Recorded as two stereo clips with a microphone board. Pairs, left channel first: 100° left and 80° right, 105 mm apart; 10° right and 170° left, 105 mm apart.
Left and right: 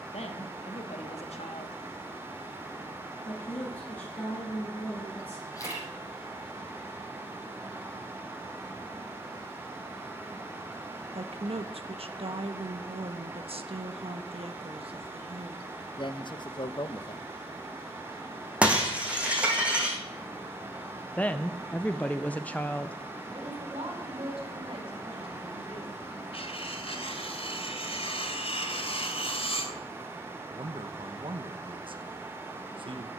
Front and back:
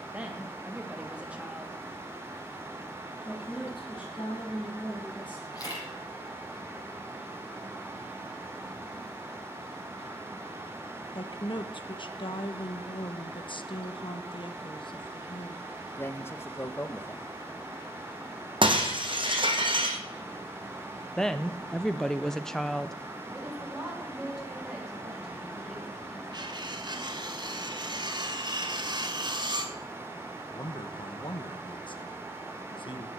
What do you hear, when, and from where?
0.1 s a woman speaking: 90° left, 2 m
3.2 s a woman speaking: 25° left, 9 m
5.5 s a camera shutter: 40° left, 8 m
11.2 s a woman speaking: 50° right, 1.2 m
16.0 s a man speaking: 55° left, 0.7 m
18.6 s breaking glass: 160° right, 3 m
21.2 s a woman speaking: 65° left, 0.6 m
23.3 s a woman speaking: 115° right, 7.5 m
26.3 s cutlery clinking: 125° left, 2.5 m
30.5 s a man speaking: 45° right, 1.3 m